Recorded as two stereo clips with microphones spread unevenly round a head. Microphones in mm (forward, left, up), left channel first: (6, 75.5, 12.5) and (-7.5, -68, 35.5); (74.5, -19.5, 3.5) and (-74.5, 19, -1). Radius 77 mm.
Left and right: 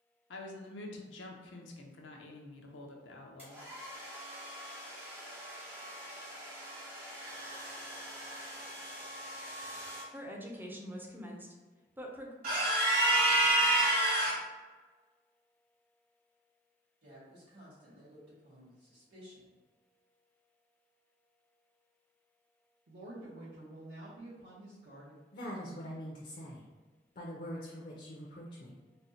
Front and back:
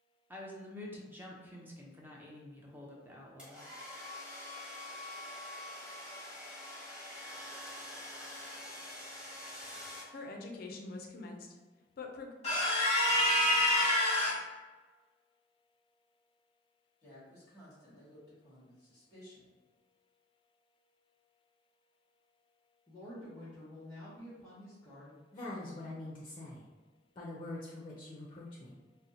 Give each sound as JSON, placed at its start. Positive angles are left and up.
{"t": 0.3, "sound": "a woman speaking", "azimuth_deg": 85, "distance_m": 0.6}
{"t": 3.4, "sound": "a hair dryer", "azimuth_deg": -115, "distance_m": 1.1}
{"t": 10.1, "sound": "a woman speaking", "azimuth_deg": -15, "distance_m": 0.5}
{"t": 12.4, "sound": "a scream", "azimuth_deg": -65, "distance_m": 1.6}
{"t": 17.0, "sound": "a woman speaking", "azimuth_deg": -85, "distance_m": 2.0}
{"t": 22.9, "sound": "a woman speaking", "azimuth_deg": -90, "distance_m": 0.9}
{"t": 25.3, "sound": "a woman speaking", "azimuth_deg": 45, "distance_m": 0.5}